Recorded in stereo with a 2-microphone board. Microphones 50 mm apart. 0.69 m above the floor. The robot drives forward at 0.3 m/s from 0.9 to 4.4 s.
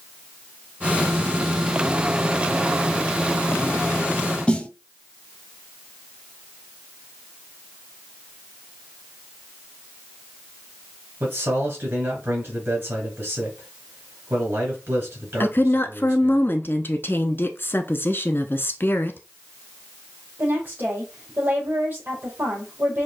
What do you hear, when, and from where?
4.5 s a snare drum: 20° left (ahead or behind), 0.6 m
11.2 s a man speaking: 55° right (ahead or behind), 3.5 m
15.4 s a woman speaking: 45° left (ahead or behind), 0.8 m
20.4 s a woman speaking: 45° right (ahead or behind), 3.5 m